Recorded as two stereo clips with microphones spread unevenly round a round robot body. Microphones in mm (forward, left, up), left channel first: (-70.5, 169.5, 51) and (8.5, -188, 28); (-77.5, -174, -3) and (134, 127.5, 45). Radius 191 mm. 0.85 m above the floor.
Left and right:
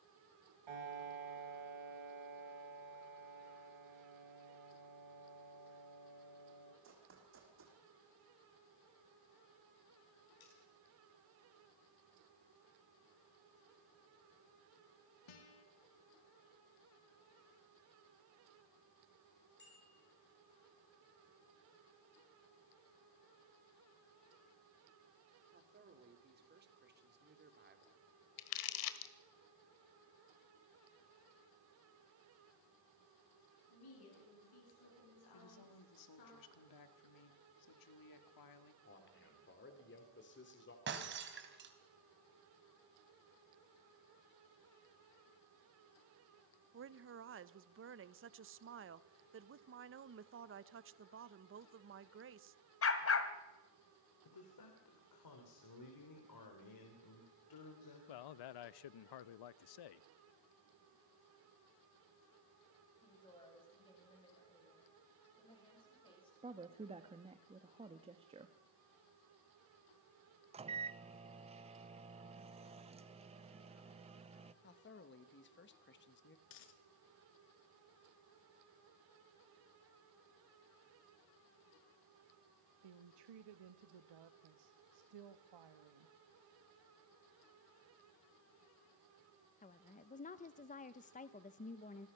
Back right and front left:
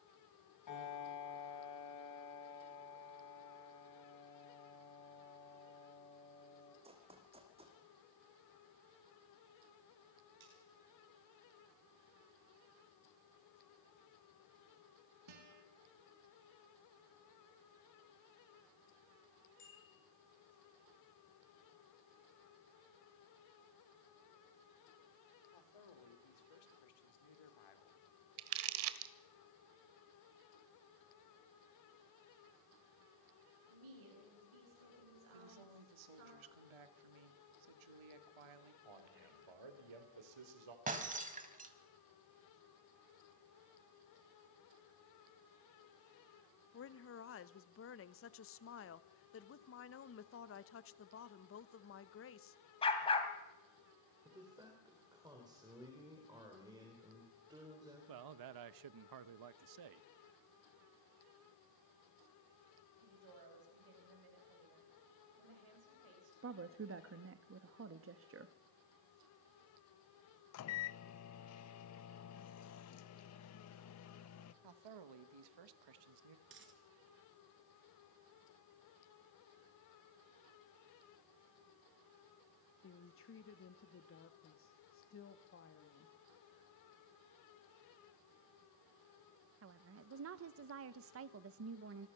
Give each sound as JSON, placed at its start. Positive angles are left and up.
{"t": 0.7, "sound": "a piano", "azimuth_deg": -85, "distance_m": 5.0}
{"t": 6.8, "sound": "running footsteps", "azimuth_deg": -20, "distance_m": 3.5}
{"t": 10.4, "sound": "cutlery clinking", "azimuth_deg": 70, "distance_m": 9.5}
{"t": 15.3, "sound": "a guitar", "azimuth_deg": 85, "distance_m": 3.5}
{"t": 19.6, "sound": "a bicycle bell", "azimuth_deg": 165, "distance_m": 8.0}
{"t": 25.5, "sound": "a man speaking", "azimuth_deg": -140, "distance_m": 2.5}
{"t": 28.4, "sound": "crumpling", "azimuth_deg": 70, "distance_m": 1.3}
{"t": 33.7, "sound": "a woman speaking", "azimuth_deg": 70, "distance_m": 9.0}
{"t": 35.3, "sound": "a woman speaking", "azimuth_deg": 65, "distance_m": 1.8}
{"t": 38.9, "sound": "a man speaking", "azimuth_deg": 40, "distance_m": 3.0}
{"t": 40.9, "sound": "breaking glass", "azimuth_deg": -15, "distance_m": 2.5}
{"t": 46.7, "sound": "a woman speaking", "azimuth_deg": -110, "distance_m": 0.7}
{"t": 52.8, "sound": "a dog barking", "azimuth_deg": 155, "distance_m": 2.0}
{"t": 54.2, "sound": "a man speaking", "azimuth_deg": 135, "distance_m": 3.0}
{"t": 58.1, "sound": "a man speaking", "azimuth_deg": 90, "distance_m": 0.5}
{"t": 63.0, "sound": "a woman speaking", "azimuth_deg": 25, "distance_m": 6.5}
{"t": 66.4, "sound": "a woman speaking", "azimuth_deg": -5, "distance_m": 0.9}
{"t": 70.5, "sound": "a microwave", "azimuth_deg": -145, "distance_m": 0.6}
{"t": 74.6, "sound": "a man speaking", "azimuth_deg": 45, "distance_m": 1.2}
{"t": 76.5, "sound": "a dropped coin", "azimuth_deg": 110, "distance_m": 1.9}
{"t": 82.8, "sound": "a woman speaking", "azimuth_deg": -75, "distance_m": 1.1}
{"t": 89.6, "sound": "a woman speaking", "azimuth_deg": 50, "distance_m": 0.5}